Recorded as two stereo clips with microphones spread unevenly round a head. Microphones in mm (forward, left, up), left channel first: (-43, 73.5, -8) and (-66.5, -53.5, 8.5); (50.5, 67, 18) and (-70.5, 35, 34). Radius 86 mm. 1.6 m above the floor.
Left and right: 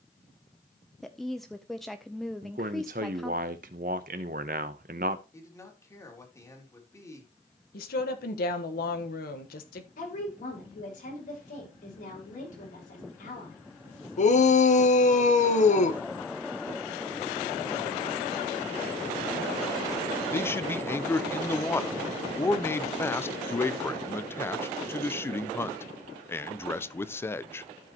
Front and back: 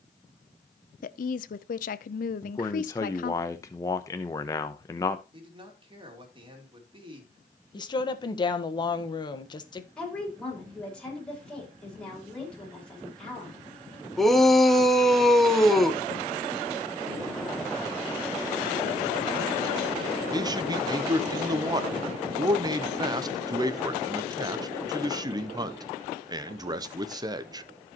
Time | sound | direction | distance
1.0 | a woman speaking | 10° right | 0.6 m
2.4 | a man speaking | 55° right | 0.7 m
5.3 | a man speaking | 145° left | 3 m
7.7 | a woman speaking | 70° left | 1.3 m
10.0 | a woman speaking | 100° left | 5 m
14.2 | a shout | 105° left | 1.1 m
20.3 | a man speaking | 155° left | 0.6 m